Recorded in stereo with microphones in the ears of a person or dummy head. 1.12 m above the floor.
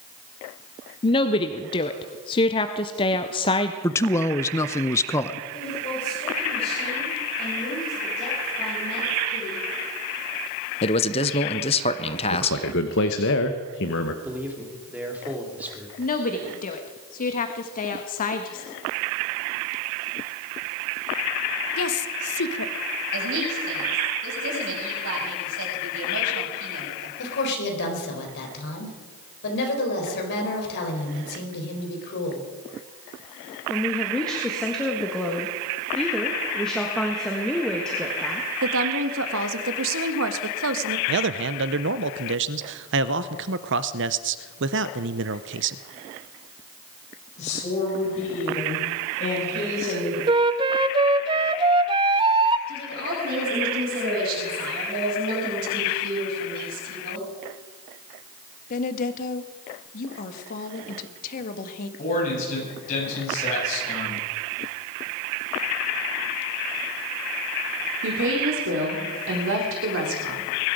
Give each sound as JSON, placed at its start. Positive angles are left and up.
{"t": 1.0, "sound": "a woman speaking", "side_deg": 30, "distance_m": 0.6}
{"t": 3.8, "sound": "a man speaking", "side_deg": 15, "distance_m": 0.6}
{"t": 5.5, "sound": "a woman speaking", "side_deg": 35, "distance_m": 6.5}
{"t": 10.8, "sound": "a man speaking", "side_deg": 30, "distance_m": 0.8}
{"t": 12.3, "sound": "a man speaking", "side_deg": 65, "distance_m": 0.8}
{"t": 14.2, "sound": "a man speaking", "side_deg": -5, "distance_m": 3.0}
{"t": 16.0, "sound": "a woman speaking", "side_deg": 45, "distance_m": 1.1}
{"t": 21.8, "sound": "a woman speaking", "side_deg": 75, "distance_m": 1.0}
{"t": 23.1, "sound": "a woman speaking", "side_deg": -70, "distance_m": 7.0}
{"t": 27.2, "sound": "a woman speaking", "side_deg": 65, "distance_m": 4.5}
{"t": 33.7, "sound": "a woman speaking", "side_deg": 5, "distance_m": 1.6}
{"t": 38.6, "sound": "a woman speaking", "side_deg": -70, "distance_m": 1.5}
{"t": 41.1, "sound": "a man speaking", "side_deg": -55, "distance_m": 0.6}
{"t": 47.4, "sound": "a woman speaking", "side_deg": 35, "distance_m": 6.5}
{"t": 50.3, "sound": "a flute", "side_deg": -30, "distance_m": 0.5}
{"t": 52.7, "sound": "a woman speaking", "side_deg": -60, "distance_m": 9.0}
{"t": 58.7, "sound": "a woman speaking", "side_deg": 45, "distance_m": 1.6}
{"t": 62.0, "sound": "a man speaking", "side_deg": 45, "distance_m": 9.5}
{"t": 68.0, "sound": "a woman speaking", "side_deg": -60, "distance_m": 2.5}